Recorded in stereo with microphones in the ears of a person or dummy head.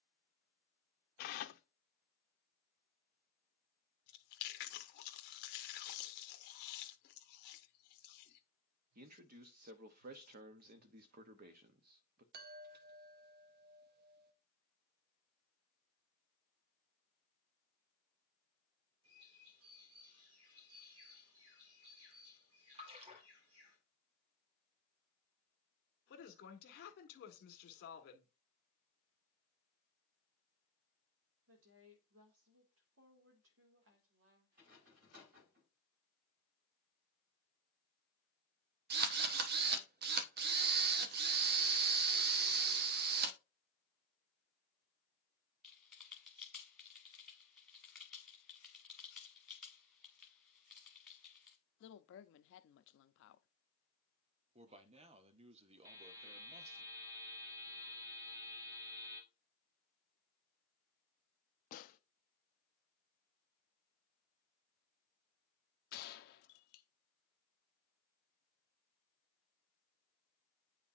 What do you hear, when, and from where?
1.2 s tearing paper: 55° left (ahead or behind), 0.7 m
4.1 s chewing: 60° left (ahead or behind), 1.0 m
8.9 s a man speaking: 50° right (ahead or behind), 0.8 m
12.3 s a chime: 60° right (ahead or behind), 0.8 m
19.0 s a bird: 80° right, 3.5 m
22.8 s a splash: 40° right (ahead or behind), 2.5 m
26.1 s a woman speaking: 60° left (ahead or behind), 1.8 m
31.5 s a woman speaking: 75° right (ahead or behind), 2 m
34.6 s a rattle: 50° right (ahead or behind), 6 m
38.9 s a drill: 60° right (ahead or behind), 0.9 m
45.6 s typing on a keyboard: 5° left (ahead or behind), 1.3 m
51.8 s a woman speaking: 80° left, 0.7 m
54.5 s a man speaking: 35° right (ahead or behind), 0.9 m
55.9 s a buzzer: 20° right (ahead or behind), 1.4 m
61.7 s a gunshot: 50° left (ahead or behind), 0.7 m
65.9 s a gunshot: 60° left (ahead or behind), 0.8 m